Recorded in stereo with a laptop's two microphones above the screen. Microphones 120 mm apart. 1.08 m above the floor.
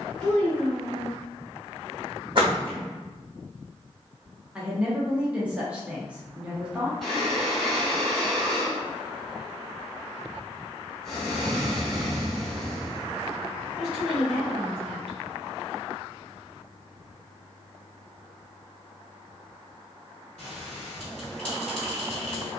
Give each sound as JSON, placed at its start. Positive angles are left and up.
{"t": 0.2, "sound": "a child speaking", "side_deg": 5, "distance_m": 1.0}
{"t": 2.4, "sound": "a splash", "side_deg": -45, "distance_m": 1.0}
{"t": 4.5, "sound": "a woman speaking", "side_deg": -10, "distance_m": 0.5}
{"t": 7.0, "sound": "breathing", "side_deg": 5, "distance_m": 0.8}
{"t": 13.8, "sound": "a woman speaking", "side_deg": 0, "distance_m": 1.7}
{"t": 20.4, "sound": "a bell", "side_deg": 5, "distance_m": 2.0}